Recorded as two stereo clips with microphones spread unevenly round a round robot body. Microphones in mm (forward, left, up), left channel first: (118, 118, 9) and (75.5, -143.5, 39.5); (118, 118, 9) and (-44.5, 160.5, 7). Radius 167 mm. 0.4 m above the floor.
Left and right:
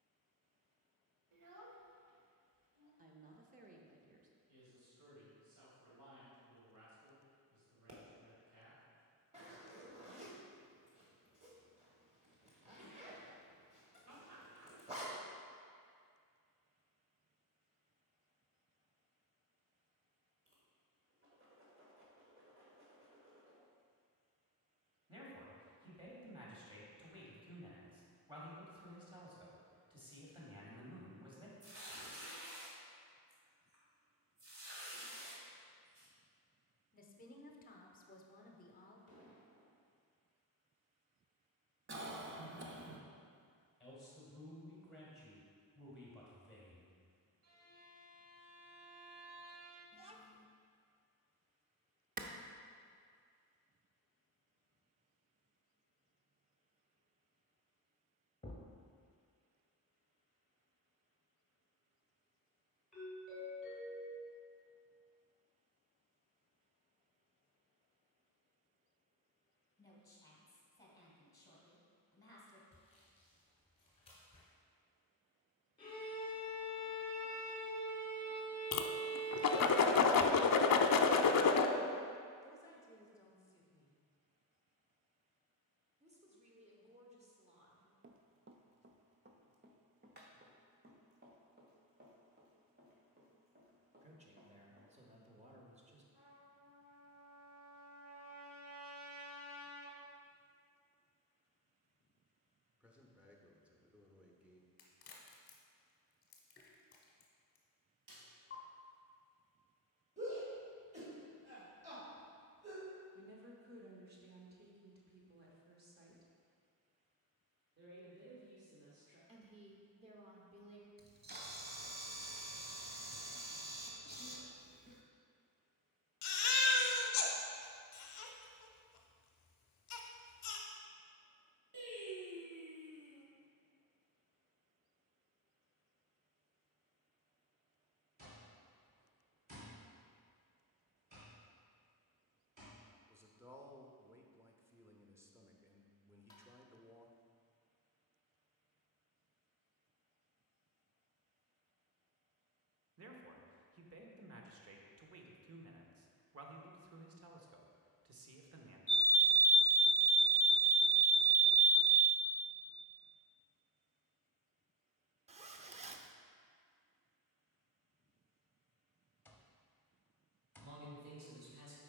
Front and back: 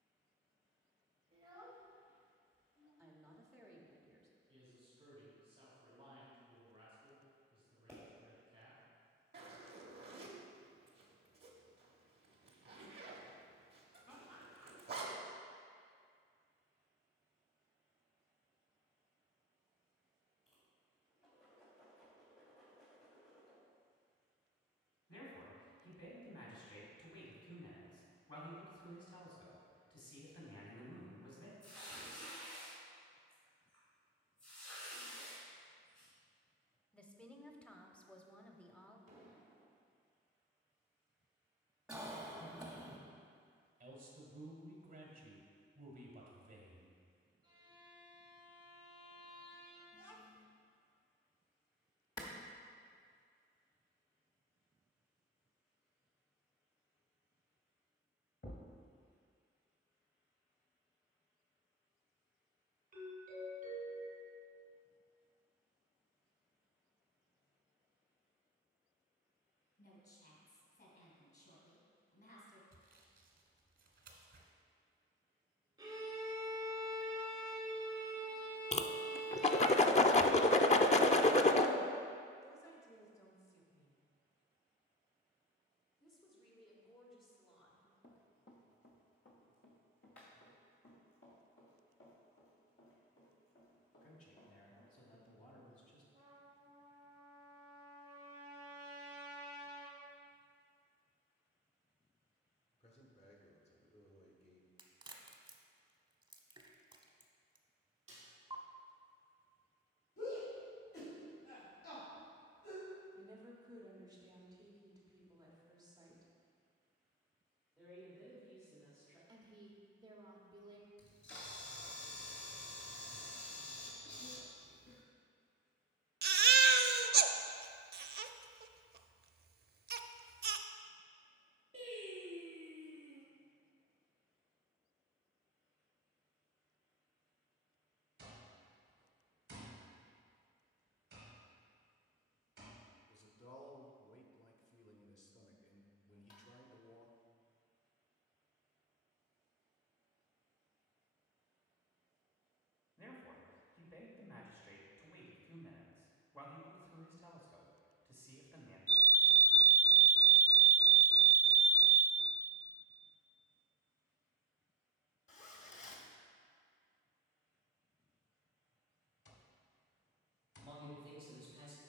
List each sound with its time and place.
1.3 s a child speaking: 140° right, 0.9 m; by 2.9 s 65° right, 2 m
3.0 s a woman speaking: 105° right, 0.8 m
4.5 s a man speaking: 120° right, 3 m
7.9 s a pop: 95° right, 1.4 m
9.3 s a zipper: 170° right, 0.8 m
14.1 s laughter: 80° right, 1.6 m
20.4 s a whoosh: 60° right, 2 m
25.1 s a man speaking: 25° right, 2.5 m
31.6 s tearing paper: 60° right, 2.5 m
36.9 s a woman speaking: 65° left, 0.9 m
39.1 s an explosion: 170° right, 1.3 m
41.9 s a cough: 115° right, 0.9 m
43.8 s a man speaking: 165° left, 1.5 m
47.4 s a violin: 120° right, 1.0 m
49.9 s a child speaking: 50° right, 0.7 m
52.2 s a clap: 60° right, 0.7 m
58.4 s a thud: 10° left, 1.6 m
62.9 s a doorbell: 165° left, 2 m
69.8 s a woman speaking: 5° left, 2.5 m
72.7 s sawing: 160° left, 1.1 m
75.8 s a violin: 125° left, 1.6 m
78.7 s a whoosh: 45° left, 0.6 m
82.4 s a woman speaking: 35° left, 1.3 m
86.0 s a woman speaking: 45° right, 1.4 m
88.0 s running footsteps: 65° right, 0.6 m; by 95.0 s 40° right, 4 m
94.0 s a man speaking: 35° right, 1.4 m
96.1 s a trumpet: 125° right, 2.5 m
102.8 s a man speaking: 5° right, 1.1 m
104.8 s a crack: 110° left, 1.0 m
108.1 s a snare drum: 140° right, 2 m
110.2 s a shout: 30° right, 2.5 m
113.2 s a woman speaking: 135° right, 1.1 m
117.8 s a woman speaking: 95° right, 1.5 m
119.3 s a woman speaking: 160° right, 0.8 m
121.0 s a camera shutter: 40° right, 1.3 m
126.2 s a baby crying: 125° left, 0.5 m
131.7 s singing: 125° right, 2.5 m
138.2 s an alarm clock: 165° right, 2.5 m
143.1 s a man speaking: 15° right, 1.0 m
146.3 s tapping: 10° left, 1.5 m
153.0 s a man speaking: 85° right, 1.0 m
158.9 s a fire alarm: 35° left, 1.8 m
165.3 s a zipper: 30° right, 0.6 m
169.2 s an alarm clock: straight ahead, 1.2 m
170.6 s a man speaking: 120° right, 2 m